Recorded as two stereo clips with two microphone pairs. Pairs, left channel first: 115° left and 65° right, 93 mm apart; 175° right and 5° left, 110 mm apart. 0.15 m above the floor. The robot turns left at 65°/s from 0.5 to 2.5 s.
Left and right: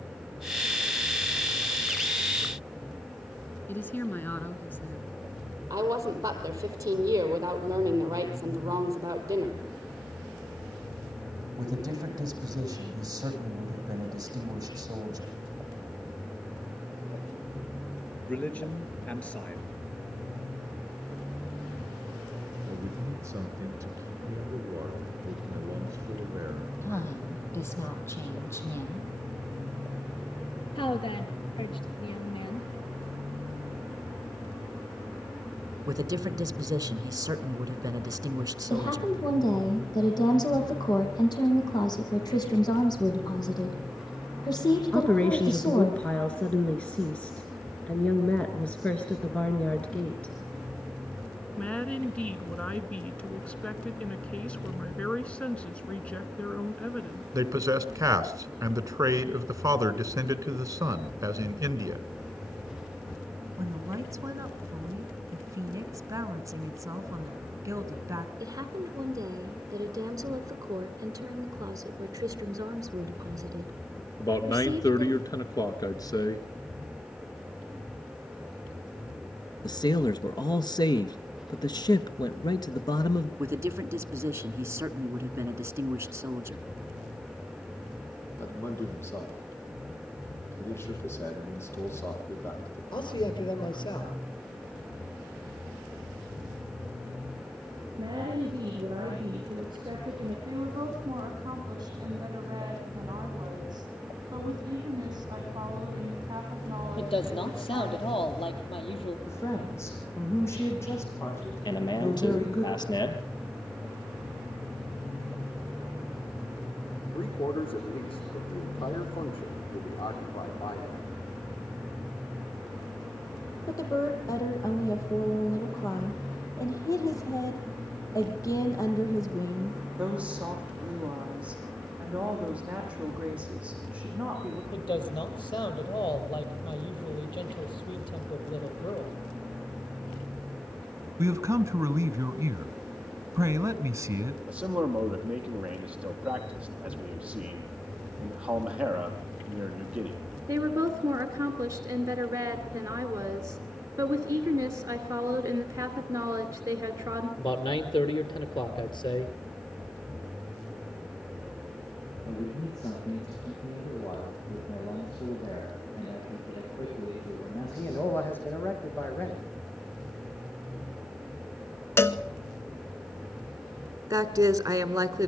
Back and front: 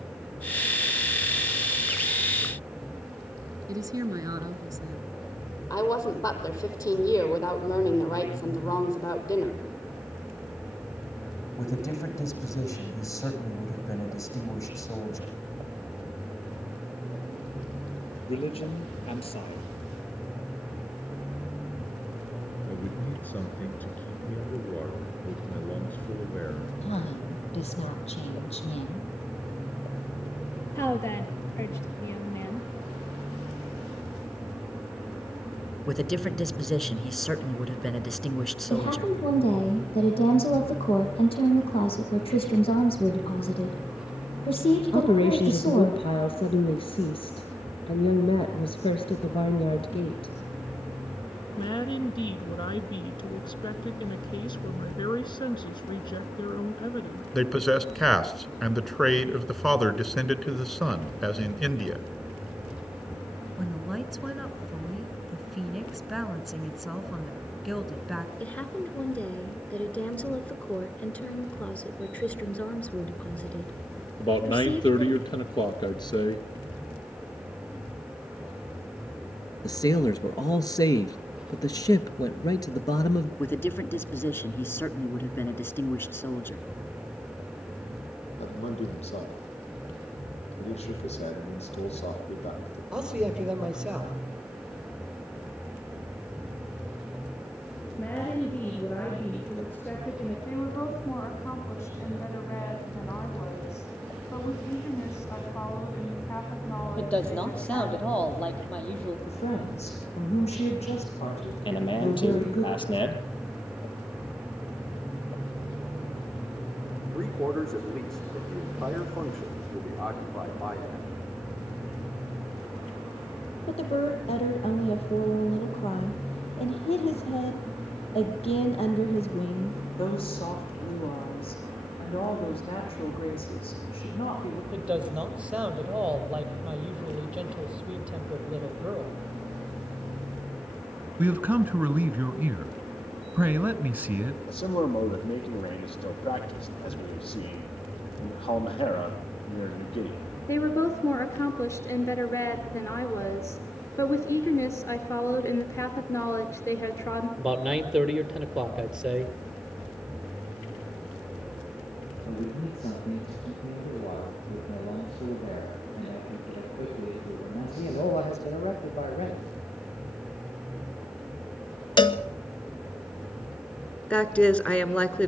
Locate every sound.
3.7 s a woman speaking: 50° left, 1.9 m
5.7 s a woman speaking: 115° right, 4.5 m
11.6 s a man speaking: 115° right, 9 m
18.3 s a man speaking: 175° right, 3 m
22.7 s a man speaking: 105° right, 2 m
26.8 s a woman speaking: 175° left, 5.5 m
30.8 s a woman speaking: 125° left, 3.5 m
35.9 s a man speaking: 85° right, 1.4 m
38.7 s a woman speaking: 155° left, 8 m
44.9 s a woman speaking: 170° right, 2 m
51.6 s a woman speaking: 175° right, 2 m
57.3 s a man speaking: 85° right, 1.5 m
63.6 s a woman speaking: 85° right, 1.9 m
68.4 s a woman speaking: 100° right, 1.7 m
74.2 s a man speaking: 150° left, 2.5 m
79.6 s a man speaking: 140° left, 1.9 m
83.4 s a man speaking: 115° right, 1.4 m
88.4 s a man speaking: 175° left, 7 m
92.9 s a man speaking: 90° left, 4.5 m
98.0 s a woman speaking: 100° right, 7.5 m
100.5 s a woman speaking: 110° right, 9.5 m
107.0 s a woman speaking: 110° left, 5.5 m
109.3 s a woman speaking: 175° left, 8.5 m
111.7 s a man speaking: 150° left, 4 m
117.1 s a man speaking: 100° left, 8 m
123.7 s a woman speaking: 165° left, 5.5 m
130.0 s a woman speaking: 140° right, 9 m
134.7 s a woman speaking: 85° left, 4.5 m
141.2 s a man speaking: 55° right, 1.3 m
144.5 s a man speaking: 140° right, 4.5 m
150.5 s a woman speaking: 115° right, 2.5 m
157.4 s a man speaking: 90° left, 3 m
162.2 s a man speaking: 160° left, 9.5 m
167.6 s a man speaking: 175° right, 7.5 m
172.0 s a cowbell: 165° left, 1.0 m
174.1 s a woman speaking: 100° right, 1.7 m